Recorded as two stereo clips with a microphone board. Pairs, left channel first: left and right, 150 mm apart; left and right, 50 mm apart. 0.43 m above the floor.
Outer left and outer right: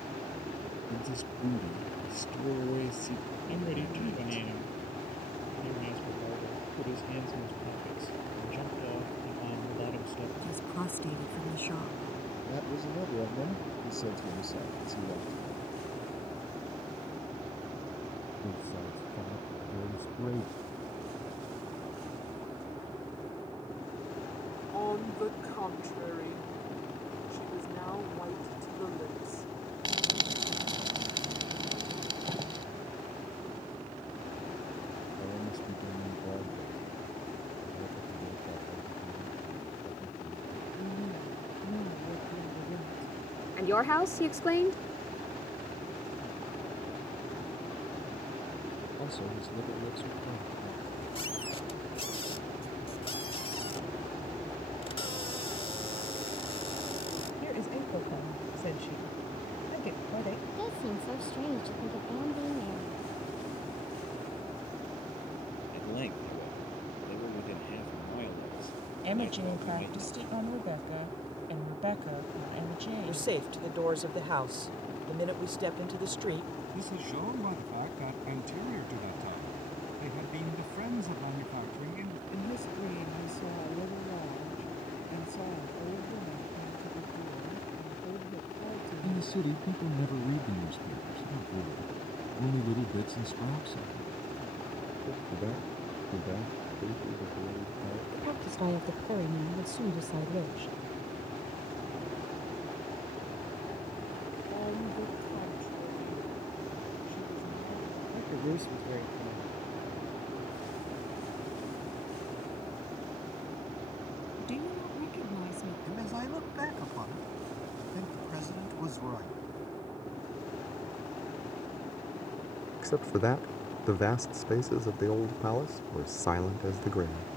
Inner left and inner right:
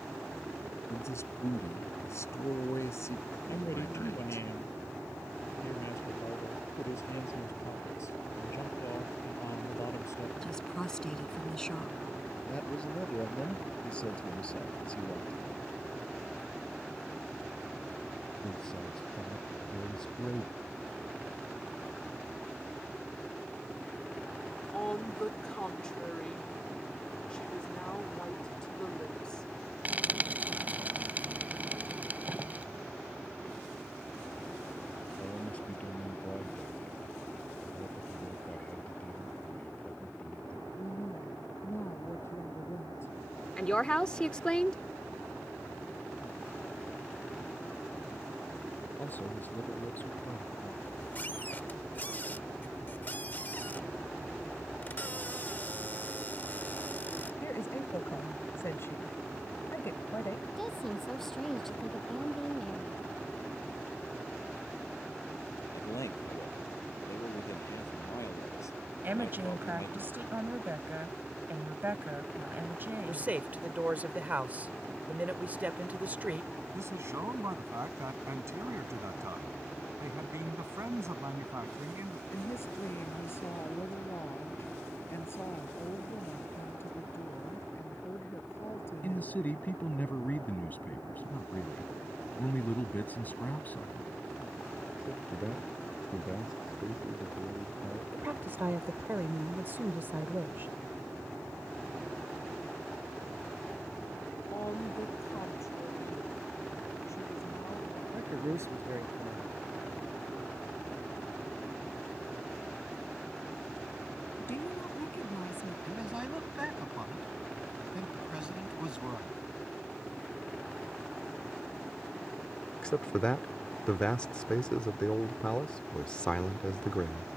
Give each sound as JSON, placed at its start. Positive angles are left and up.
{"t": 0.9, "sound": "a man speaking", "side_deg": 60}
{"t": 3.5, "sound": "a man speaking", "side_deg": 65}
{"t": 10.4, "sound": "a woman speaking", "side_deg": 10}
{"t": 12.5, "sound": "a man speaking", "side_deg": 20}
{"t": 18.4, "sound": "a man speaking", "side_deg": 15}
{"t": 24.7, "sound": "a woman speaking", "side_deg": 20}
{"t": 29.9, "sound": "frying", "side_deg": -35}
{"t": 35.2, "sound": "a man speaking", "side_deg": 25}
{"t": 40.8, "sound": "a woman speaking", "side_deg": 50}
{"t": 43.6, "sound": "a woman speaking", "side_deg": 20}
{"t": 49.0, "sound": "a man speaking", "side_deg": 40}
{"t": 50.8, "sound": "a squeak", "side_deg": 35}
{"t": 57.4, "sound": "a woman speaking", "side_deg": 60}
{"t": 60.5, "sound": "a woman speaking", "side_deg": 10}
{"t": 65.7, "sound": "a man speaking", "side_deg": 75}
{"t": 69.0, "sound": "a woman speaking", "side_deg": -45}
{"t": 73.1, "sound": "a man speaking", "side_deg": -30}
{"t": 76.7, "sound": "a man speaking", "side_deg": -65}
{"t": 82.3, "sound": "a woman speaking", "side_deg": 50}
{"t": 89.0, "sound": "a man speaking", "side_deg": 35}
{"t": 95.0, "sound": "a man speaking", "side_deg": -10}
{"t": 98.1, "sound": "a woman speaking", "side_deg": -45}
{"t": 104.5, "sound": "a woman speaking", "side_deg": 65}
{"t": 108.1, "sound": "a man speaking", "side_deg": -65}
{"t": 114.4, "sound": "a woman speaking", "side_deg": 45}
{"t": 115.8, "sound": "a man speaking", "side_deg": -20}
{"t": 122.8, "sound": "a man speaking", "side_deg": 20}